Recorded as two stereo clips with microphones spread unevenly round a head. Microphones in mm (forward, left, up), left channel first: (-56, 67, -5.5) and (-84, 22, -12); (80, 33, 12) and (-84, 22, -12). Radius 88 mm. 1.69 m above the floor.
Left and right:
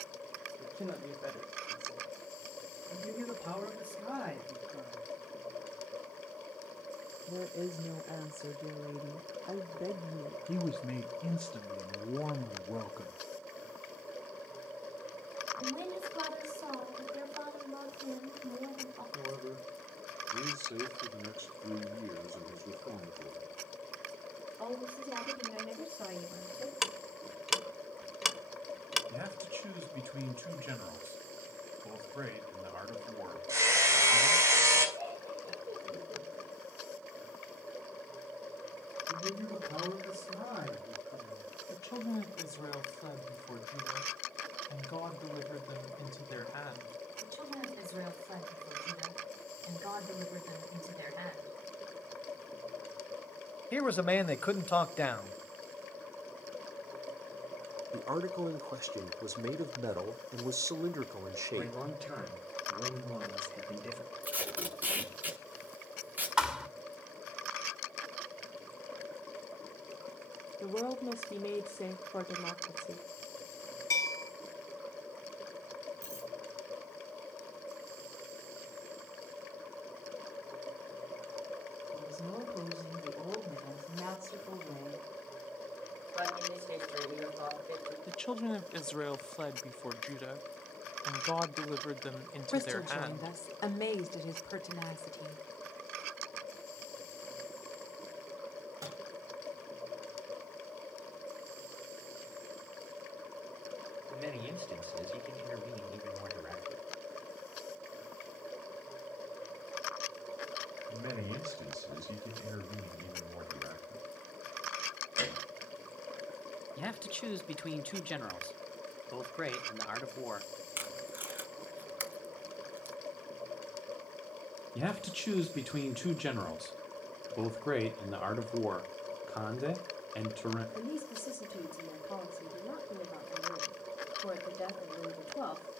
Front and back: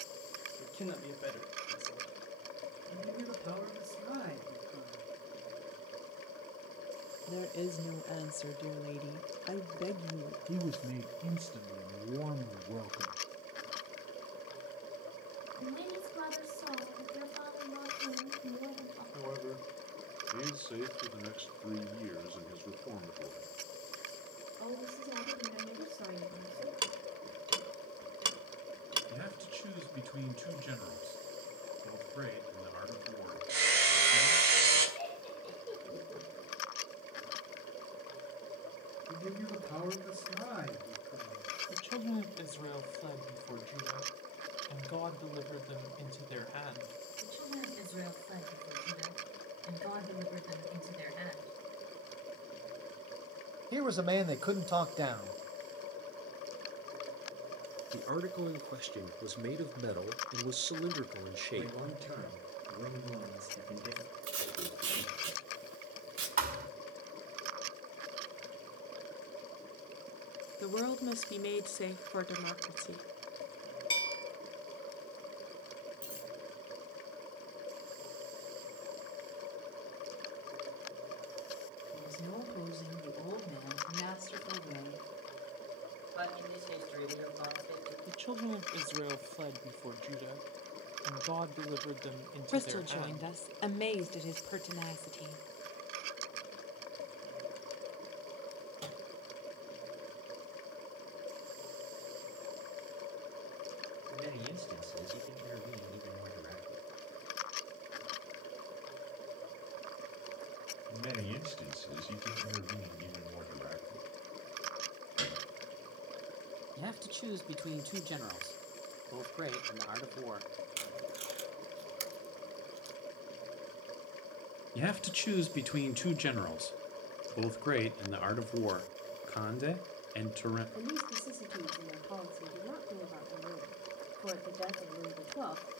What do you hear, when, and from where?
0.6 s a man speaking: 50° right, 1.7 m
2.9 s a man speaking: straight behind, 3.5 m
7.3 s a woman speaking: 55° right, 0.6 m
10.5 s a man speaking: 125° left, 0.8 m
15.6 s a woman speaking: 145° right, 6 m
19.1 s a man speaking: 90° right, 1.1 m
24.6 s a woman speaking: 175° left, 4.5 m
26.8 s ticking: 140° left, 1.5 m
29.1 s a man speaking: 160° right, 2.5 m
33.5 s hammering: 140° right, 5.5 m
35.0 s laughter: 85° right, 6.5 m
39.1 s a man speaking: 90° right, 4 m
41.7 s a woman speaking: 60° left, 2 m
47.2 s a woman speaking: 130° right, 4.5 m
53.7 s a man speaking: 120° left, 1.3 m
57.9 s a man speaking: 140° right, 0.9 m
61.5 s a man speaking: 160° left, 5.5 m
64.2 s tape being pulled: 175° right, 5 m
66.4 s a thud: 160° left, 1.9 m
70.6 s a woman speaking: 5° right, 0.9 m
73.9 s a bell: 65° left, 1.8 m
76.0 s a dropped coin: 95° right, 6.5 m
81.9 s a woman speaking: 45° right, 4.5 m
86.2 s a man speaking: 160° right, 6.5 m
88.1 s a woman speaking: 130° left, 0.7 m
92.5 s a woman speaking: 55° left, 1.0 m
98.8 s a microwave: 115° right, 3 m
104.1 s a man speaking: 175° left, 5 m
110.9 s a man speaking: 115° right, 2.5 m
115.2 s a piano: 155° right, 6 m
116.8 s a man speaking: 115° left, 1.2 m
120.8 s tape being pulled: 140° right, 0.9 m
124.8 s a man speaking: 25° right, 1.0 m
130.8 s a woman speaking: 105° left, 2.5 m